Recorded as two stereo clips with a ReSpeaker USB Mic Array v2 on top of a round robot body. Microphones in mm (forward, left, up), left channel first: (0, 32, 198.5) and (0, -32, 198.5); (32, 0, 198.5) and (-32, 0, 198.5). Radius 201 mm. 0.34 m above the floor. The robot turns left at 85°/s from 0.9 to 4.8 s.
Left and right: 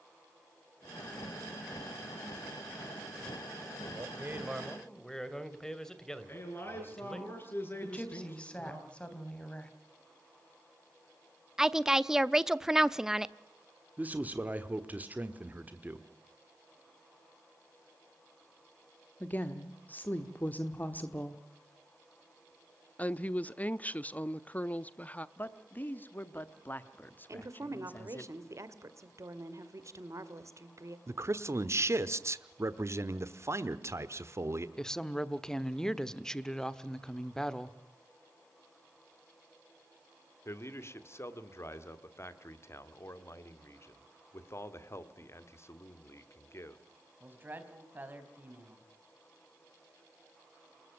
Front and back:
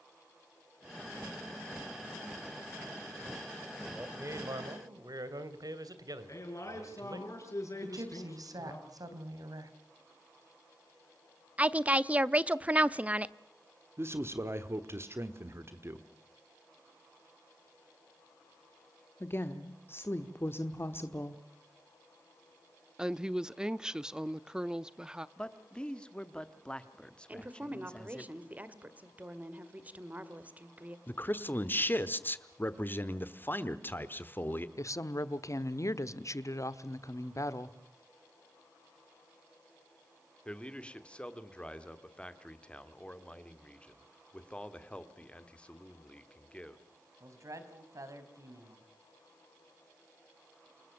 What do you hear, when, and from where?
3.9 s a man speaking: 115° right, 2.5 m; by 7.3 s 175° left, 2.5 m
6.3 s a man speaking: 35° left, 8 m
7.8 s a woman speaking: 165° left, 3.5 m
11.6 s a woman speaking: 160° right, 0.9 m
14.0 s a man speaking: 145° right, 1.6 m
19.2 s a woman speaking: 40° left, 1.4 m
23.0 s a woman speaking: 115° left, 0.9 m
25.4 s a man speaking: 60° left, 1.7 m
27.3 s a woman speaking: 120° right, 2 m
31.1 s a man speaking: 55° right, 1.3 m
34.8 s a woman speaking: 15° left, 1.4 m
40.5 s a man speaking: 65° left, 2 m
47.2 s a man speaking: 150° right, 4 m